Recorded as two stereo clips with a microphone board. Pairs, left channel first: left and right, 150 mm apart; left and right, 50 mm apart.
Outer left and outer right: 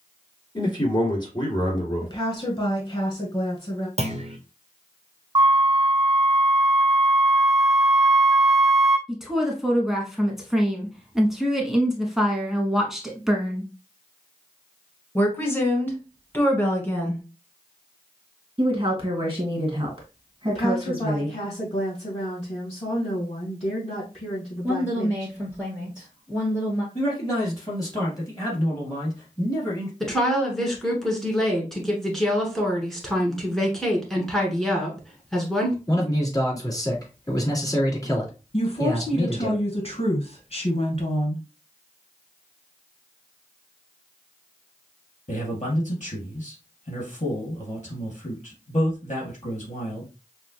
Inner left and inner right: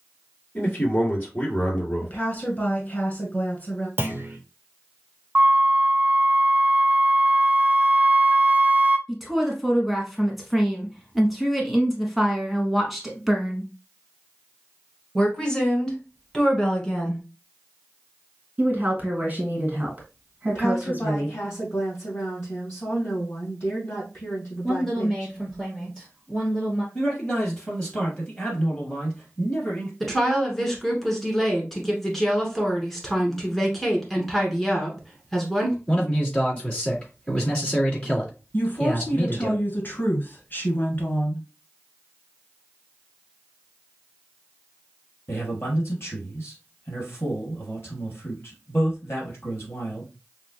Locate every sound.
0.6 s a man speaking: 30° left (ahead or behind), 2.5 m
2.0 s a woman speaking: 30° left (ahead or behind), 1.4 m
4.0 s a clunk: 40° right (ahead or behind), 0.7 m
5.3 s a flute: 30° right (ahead or behind), 0.5 m
9.1 s a woman speaking: 5° right (ahead or behind), 1.1 m
15.2 s a woman speaking: 15° left (ahead or behind), 1.5 m
18.6 s a woman speaking: 35° right (ahead or behind), 1.8 m
20.5 s a woman speaking: 45° left (ahead or behind), 3.5 m
24.6 s a woman speaking: 5° right (ahead or behind), 1.7 m
26.9 s a man speaking: 25° left (ahead or behind), 2.5 m
30.0 s a woman speaking: centre (ahead or behind), 1.4 m
35.9 s a man speaking: 25° left (ahead or behind), 2.0 m
38.5 s a woman speaking: 40° left (ahead or behind), 1.4 m
45.3 s a man speaking: 50° left (ahead or behind), 2.5 m